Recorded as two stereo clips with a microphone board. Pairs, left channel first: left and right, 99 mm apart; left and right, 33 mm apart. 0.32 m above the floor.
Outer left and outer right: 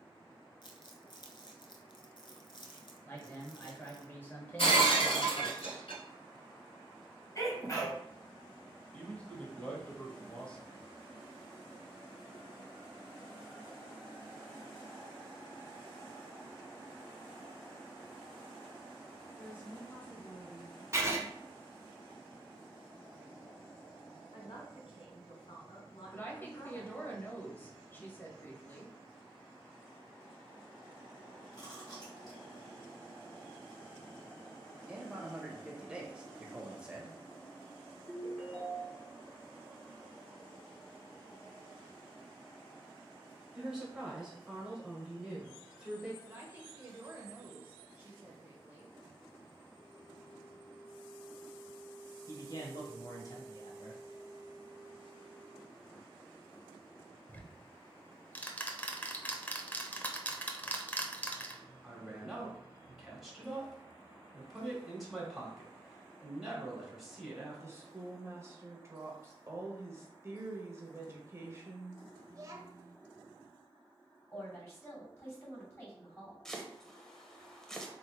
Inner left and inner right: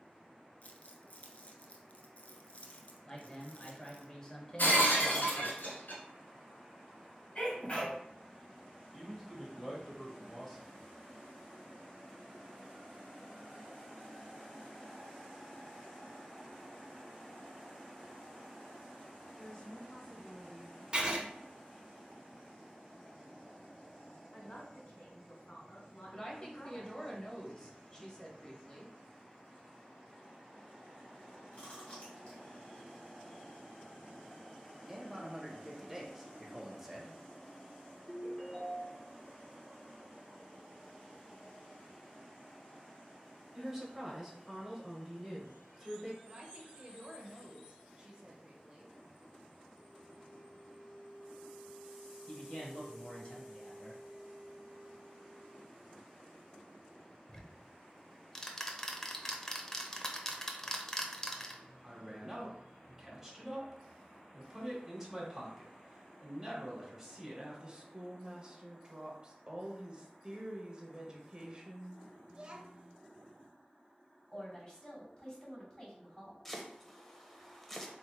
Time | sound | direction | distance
0.6 | crumpling | 55° left (ahead or behind) | 0.8 m
3.0 | a man speaking | 25° left (ahead or behind) | 0.8 m
4.6 | breaking glass | 75° left (ahead or behind) | 1.0 m
7.3 | a sneeze | 35° left (ahead or behind) | 1.6 m
8.9 | a man speaking | 10° left (ahead or behind) | 1.3 m
19.4 | a woman speaking | 20° left (ahead or behind) | 1.7 m
20.9 | writing | 30° right (ahead or behind) | 1.1 m
24.3 | a man speaking | 65° left (ahead or behind) | 2.5 m
26.1 | a woman speaking | 20° left (ahead or behind) | 1.1 m
31.5 | chewing | 45° left (ahead or behind) | 2.5 m
34.9 | a man speaking | 10° right (ahead or behind) | 0.9 m
38.1 | a ringtone | 15° left (ahead or behind) | 1.8 m
43.5 | a woman speaking | 10° right (ahead or behind) | 1.6 m
46.2 | a woman speaking | 20° right (ahead or behind) | 0.8 m
52.3 | a man speaking | 40° left (ahead or behind) | 1.5 m
57.3 | ticking | 20° left (ahead or behind) | 0.6 m
61.8 | a man speaking | centre (ahead or behind) | 1.4 m
67.6 | a woman speaking | 25° right (ahead or behind) | 0.9 m
72.3 | a child speaking | 35° right (ahead or behind) | 0.7 m
74.3 | a woman speaking | 25° left (ahead or behind) | 2 m
76.5 | chopping | 5° left (ahead or behind) | 0.7 m